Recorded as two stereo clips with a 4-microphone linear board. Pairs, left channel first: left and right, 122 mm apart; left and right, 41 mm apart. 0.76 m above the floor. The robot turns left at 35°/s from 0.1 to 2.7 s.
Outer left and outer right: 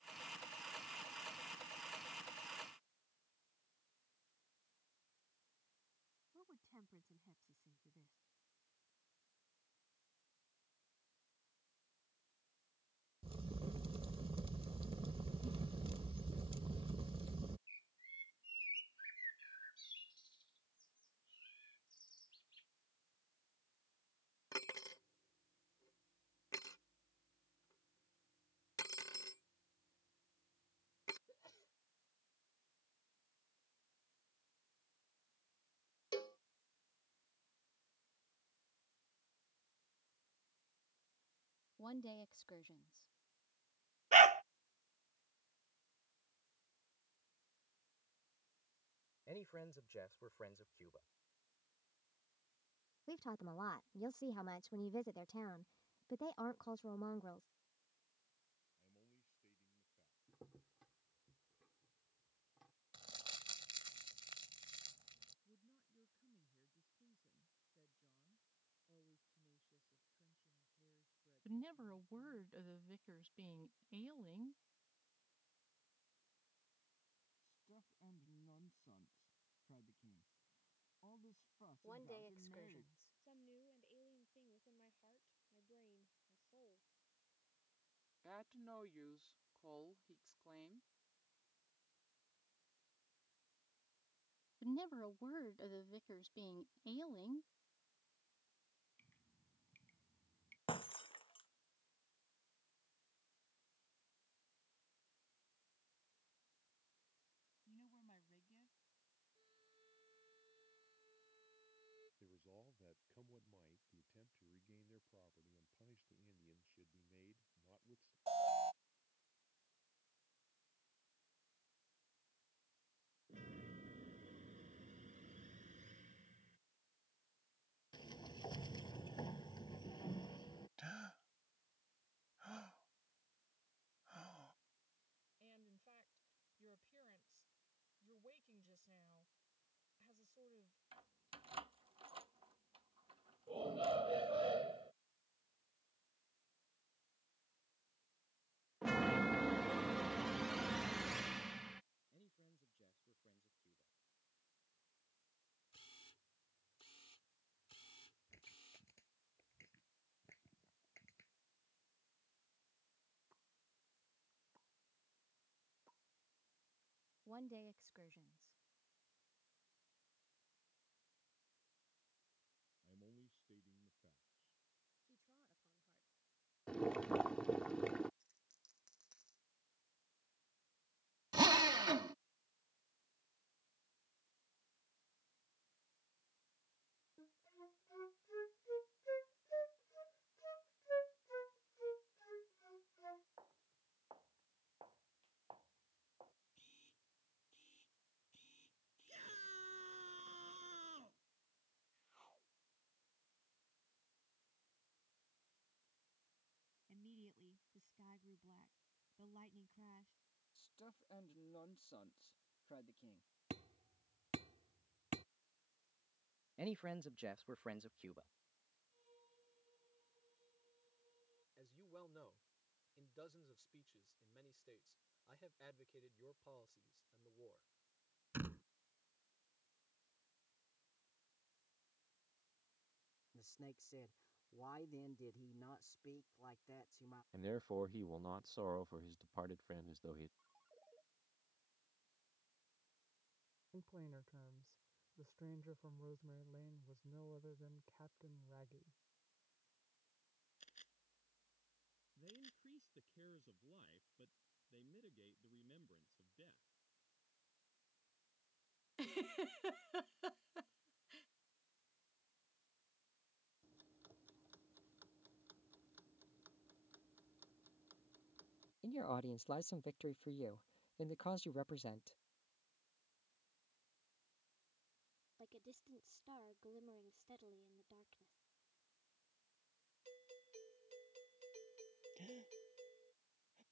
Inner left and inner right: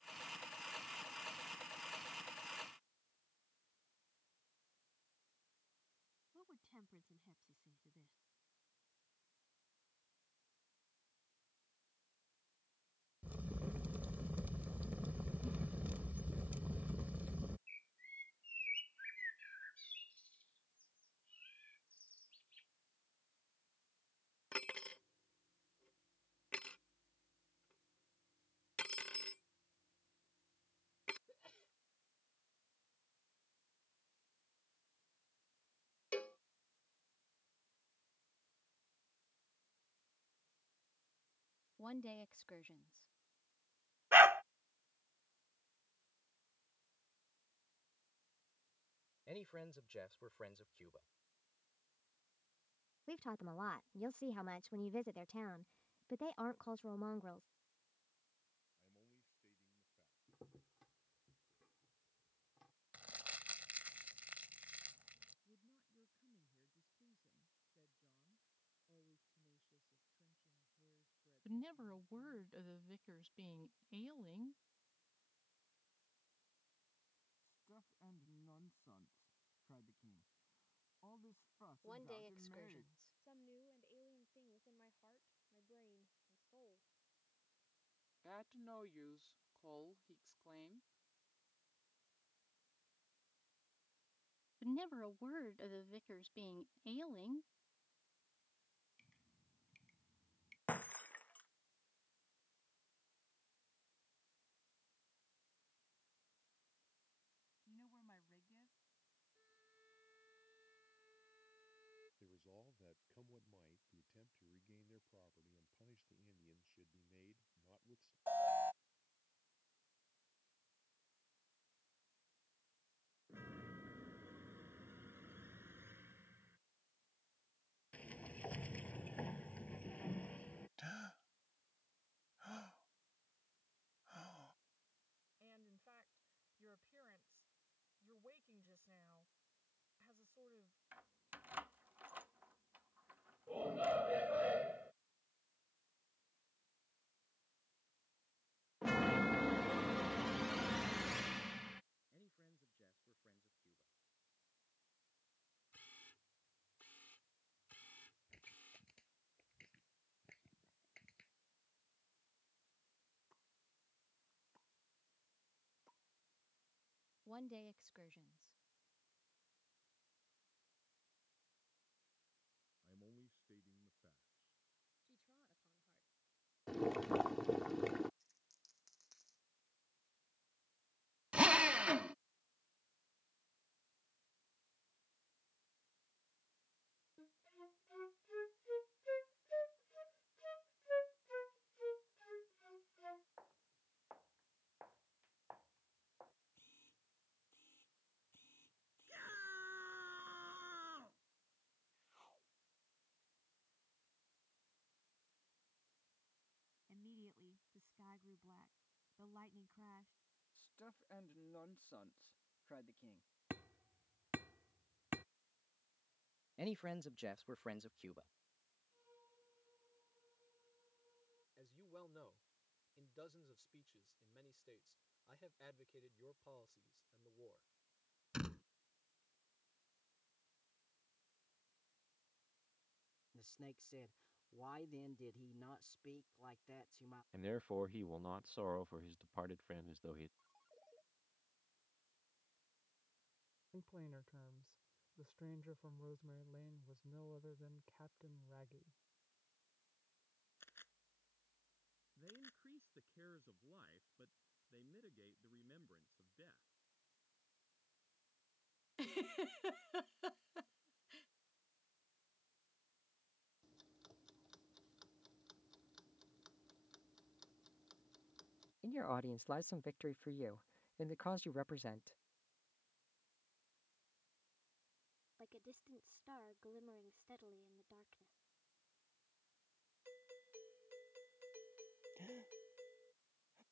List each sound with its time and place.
6.3 s a woman speaking: 25° right (ahead or behind)
13.2 s a crack: 45° right (ahead or behind)
17.7 s a bird: 40° left (ahead or behind)
24.5 s cutlery clinking: 30° left (ahead or behind)
31.3 s a sneeze: 30° left (ahead or behind)
36.1 s a cowbell: 40° left (ahead or behind)
41.8 s a woman speaking: 35° left (ahead or behind)
44.1 s a dog barking: 75° right (ahead or behind)
49.3 s a man speaking: 25° left (ahead or behind)
53.1 s a woman speaking: 30° left (ahead or behind)
58.8 s a man speaking: 85° left
60.3 s a crack: 5° right (ahead or behind)
62.9 s crumpling: 45° right (ahead or behind)
65.5 s a woman speaking: 10° right (ahead or behind)
71.5 s a woman speaking: 10° right (ahead or behind)
77.4 s a man speaking: 80° left
81.8 s a woman speaking: 20° left (ahead or behind)
83.2 s a woman speaking: 85° left
88.2 s a woman speaking: 5° right (ahead or behind)
94.6 s a woman speaking: 35° left (ahead or behind)
99.0 s dripping: 15° left (ahead or behind)
100.7 s breaking glass: 45° left (ahead or behind)
107.7 s a woman speaking: 80° left
109.3 s a violin: 50° right (ahead or behind)
112.2 s a man speaking: 15° right (ahead or behind)
118.3 s an alarm: 60° right (ahead or behind)
123.3 s a chime: 85° right
127.9 s a sliding door: 35° left (ahead or behind)
130.8 s a gasp: 5° right (ahead or behind)
135.4 s a woman speaking: 80° right
140.9 s keys jangling: 50° right (ahead or behind)
143.5 s a shout: 50° right (ahead or behind)
148.8 s a chime: centre (ahead or behind)
152.1 s a man speaking: 60° left (ahead or behind)
155.7 s a camera shutter: 50° left (ahead or behind)
158.3 s a pop: 20° left (ahead or behind)
163.3 s a pop: 15° right (ahead or behind)
167.3 s a woman speaking: 20° right (ahead or behind)
172.8 s a man speaking: 70° right (ahead or behind)
175.1 s a woman speaking: 20° right (ahead or behind)
176.7 s boiling: 10° left (ahead or behind)
178.2 s a dropped coin: 5° right (ahead or behind)
181.3 s a drill: 35° right (ahead or behind)
187.2 s a flute: 30° left (ahead or behind)
193.4 s footsteps: 35° right (ahead or behind); by 196.3 s 55° right (ahead or behind)
196.6 s a camera shutter: 80° left
199.1 s a scream: 70° right (ahead or behind)
201.9 s a whoosh: 5° left (ahead or behind)
206.9 s a woman speaking: 85° right
210.6 s a man speaking: 50° left (ahead or behind)
213.5 s hammering: 60° right (ahead or behind)
216.6 s a man speaking: 10° right (ahead or behind)
218.9 s a violin: 70° right (ahead or behind)
221.6 s a man speaking: centre (ahead or behind)
228.3 s a door slam: 15° right (ahead or behind)
233.3 s a man speaking: 25° left (ahead or behind)
237.3 s a man speaking: 35° right (ahead or behind)
240.4 s a ringtone: 10° right (ahead or behind)
243.7 s a woman speaking: 25° right (ahead or behind)
250.6 s a camera shutter: 80° left
252.2 s a man speaking: 75° right (ahead or behind)
259.0 s a giggle: centre (ahead or behind)
263.6 s ticking: 15° right (ahead or behind)
268.8 s a man speaking: 50° left (ahead or behind)
275.4 s a woman speaking: 55° right (ahead or behind)
280.1 s a doorbell: 65° right (ahead or behind)
282.1 s a gasp: 85° right